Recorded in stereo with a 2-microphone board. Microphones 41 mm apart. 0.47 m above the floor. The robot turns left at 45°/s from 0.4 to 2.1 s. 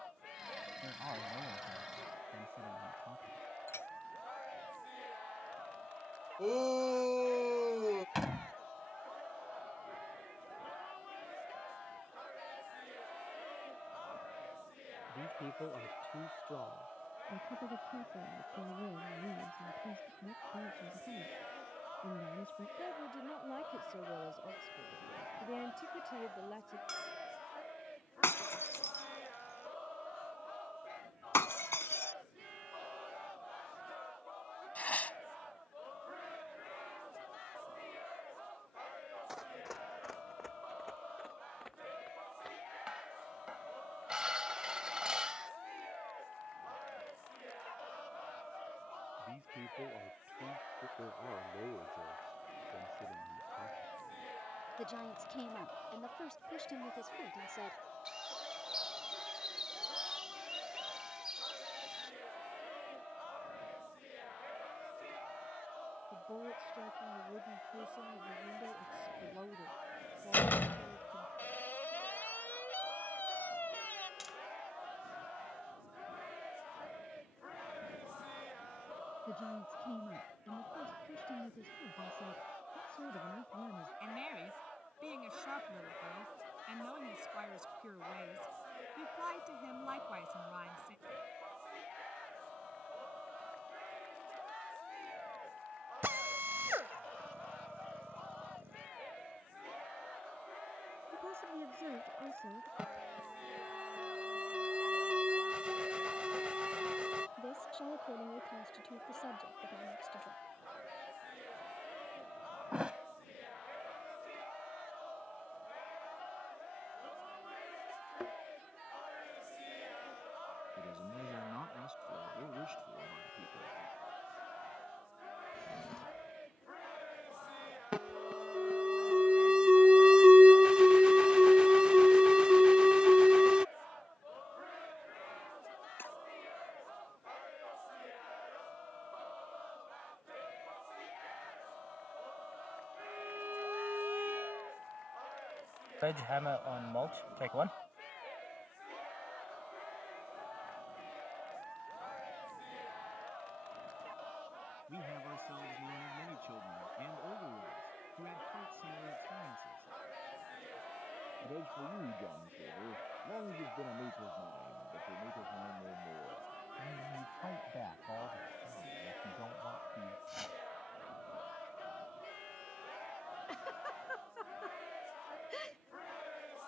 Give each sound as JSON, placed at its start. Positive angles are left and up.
{"t": 0.8, "sound": "a man speaking", "azimuth_deg": -45}
{"t": 3.7, "sound": "a clink", "side_deg": 80}
{"t": 6.4, "sound": "a shout", "side_deg": -10}
{"t": 8.2, "sound": "a door slam", "side_deg": -5}
{"t": 15.1, "sound": "a man speaking", "side_deg": 35}
{"t": 17.3, "sound": "a woman speaking", "side_deg": 30}
{"t": 22.8, "sound": "a woman speaking", "side_deg": 5}
{"t": 26.9, "sound": "a bell", "side_deg": -15}
{"t": 28.2, "sound": "breaking glass", "side_deg": 80}
{"t": 34.8, "sound": "tearing paper", "side_deg": 35}
{"t": 39.3, "sound": "running footsteps", "side_deg": -15}
{"t": 42.9, "sound": "dishes clattering", "side_deg": -20}
{"t": 49.2, "sound": "a man speaking", "side_deg": -30}
{"t": 51.0, "sound": "a man speaking", "side_deg": -5}
{"t": 54.8, "sound": "a woman speaking", "side_deg": 15}
{"t": 58.0, "sound": "a bird", "side_deg": -15}
{"t": 66.1, "sound": "a woman speaking", "side_deg": -30}
{"t": 70.3, "sound": "a door slam", "side_deg": 50}
{"t": 74.2, "sound": "tapping", "side_deg": -5}
{"t": 79.3, "sound": "a woman speaking", "side_deg": 25}
{"t": 84.0, "sound": "a woman speaking", "side_deg": -20}
{"t": 96.0, "sound": "a drill", "side_deg": -65}
{"t": 101.1, "sound": "a woman speaking", "side_deg": -75}
{"t": 102.8, "sound": "an alarm", "side_deg": -30}
{"t": 107.4, "sound": "a woman speaking", "side_deg": 10}
{"t": 112.7, "sound": "a thud", "side_deg": -30}
{"t": 118.2, "sound": "a thud", "side_deg": -10}
{"t": 120.8, "sound": "a man speaking", "side_deg": -20}
{"t": 125.5, "sound": "a drawer", "side_deg": 20}
{"t": 127.9, "sound": "an alarm", "side_deg": -25}
{"t": 136.0, "sound": "breaking glass", "side_deg": 55}
{"t": 143.0, "sound": "a violin", "side_deg": -60}
{"t": 146.0, "sound": "hammering", "side_deg": -70}
{"t": 154.9, "sound": "a man speaking", "side_deg": -60}
{"t": 161.4, "sound": "a man speaking", "side_deg": -55}
{"t": 166.8, "sound": "a man speaking", "side_deg": 60}
{"t": 170.3, "sound": "a whoosh", "side_deg": -5}
{"t": 173.5, "sound": "a giggle", "side_deg": 20}